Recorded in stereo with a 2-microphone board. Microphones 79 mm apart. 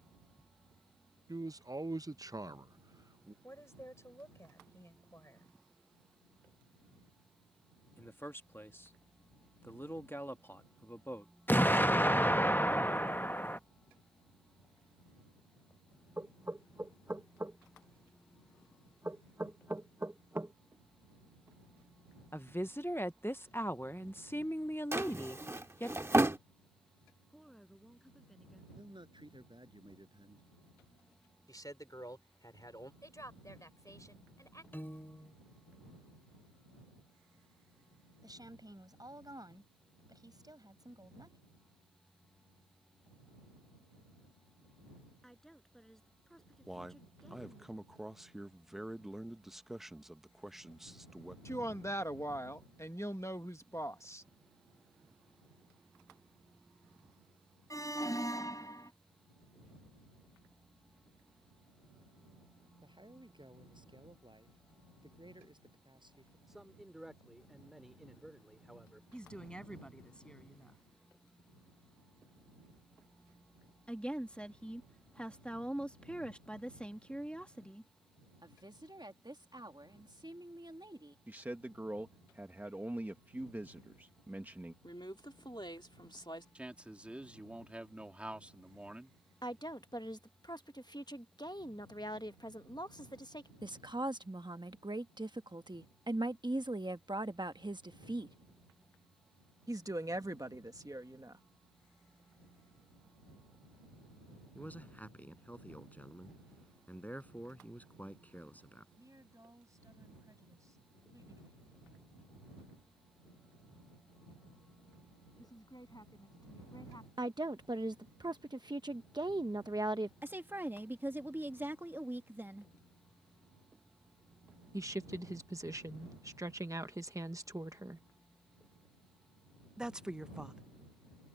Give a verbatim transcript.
He was always a charmer. What is there to look at, we inquire? In the first place, the little gallipot of a boat. A visitor at this hour and seemingly a lady, yet... Pour over one cup of vinegar. You'll not treat her bad, you maid of hand. He said the girl had had only... They dropped their vexation and... The champagne was all gone, but he still had some gold money. I don't, but it is the prospect of Why, I have come across here varied learned discussions of the questions as to what... Chew on that a while, and you'll know who's boss. The higher we go in the scale of life, the greater is the capacity for... Some indirectly, and many inadvertently, however. He's doing everybody this year, you know. Again, said he, hast thou almost perished by the same curiosity? A visitor at this hour, and seemingly a lady. He said the girl had had only a few visitors, mentioning... Remove the fillets from sliced... Chances is you won't have no house in the morning. I don't, but it is the prospect of future gain, not the reality of present losses that is taken. This caused Muhammad great difficulty, and might easily have brought about his defeat. He's doing everybody this year, you know. He was a happy and healthy old gentleman, and therefore he was quite careless about it. Mere dull, stubborn prejudice. This is great happiness. I don't, but it is the prospect of future gain, not the reality of... I say Friday, because it will be exactly a week then. He shifted his position, stretching out his hands toward her. That's for your father.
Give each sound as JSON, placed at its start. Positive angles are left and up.
{"t": 1.3, "sound": "a man speaking", "side_deg": -50}
{"t": 3.4, "sound": "a woman speaking", "side_deg": 40}
{"t": 8.0, "sound": "a man speaking", "side_deg": 30}
{"t": 11.5, "sound": "an explosion", "side_deg": 25}
{"t": 16.2, "sound": "knocking", "side_deg": -35}
{"t": 22.3, "sound": "a woman speaking", "side_deg": 30}
{"t": 24.9, "sound": "a drawer", "side_deg": -35}
{"t": 27.3, "sound": "a woman speaking", "side_deg": 5}
{"t": 28.8, "sound": "a man speaking", "side_deg": -80}
{"t": 31.5, "sound": "a man speaking", "side_deg": 55}
{"t": 33.0, "sound": "a woman speaking", "side_deg": 45}
{"t": 34.7, "sound": "a piano", "side_deg": 25}
{"t": 38.2, "sound": "a woman speaking", "side_deg": -55}
{"t": 45.2, "sound": "a woman speaking", "side_deg": 5}
{"t": 46.7, "sound": "a man speaking", "side_deg": -5}
{"t": 51.5, "sound": "a woman speaking", "side_deg": 40}
{"t": 57.7, "sound": "an alarm", "side_deg": 50}
{"t": 62.8, "sound": "a man speaking", "side_deg": -85}
{"t": 66.5, "sound": "a man speaking", "side_deg": -5}
{"t": 69.1, "sound": "a woman speaking", "side_deg": 15}
{"t": 73.9, "sound": "a woman speaking", "side_deg": 15}
{"t": 78.4, "sound": "a woman speaking", "side_deg": -70}
{"t": 81.3, "sound": "a man speaking", "side_deg": -25}
{"t": 84.8, "sound": "a woman speaking", "side_deg": 75}
{"t": 86.5, "sound": "a man speaking", "side_deg": -15}
{"t": 89.4, "sound": "a woman speaking", "side_deg": 65}
{"t": 93.6, "sound": "a woman speaking", "side_deg": -70}
{"t": 99.7, "sound": "a woman speaking", "side_deg": -50}
{"t": 104.5, "sound": "a man speaking", "side_deg": 20}
{"t": 109.0, "sound": "a woman speaking", "side_deg": -45}
{"t": 115.4, "sound": "a woman speaking", "side_deg": 60}
{"t": 117.2, "sound": "a woman speaking", "side_deg": -65}
{"t": 120.2, "sound": "a woman speaking", "side_deg": -30}
{"t": 124.7, "sound": "a woman speaking", "side_deg": -45}
{"t": 129.8, "sound": "a woman speaking", "side_deg": -10}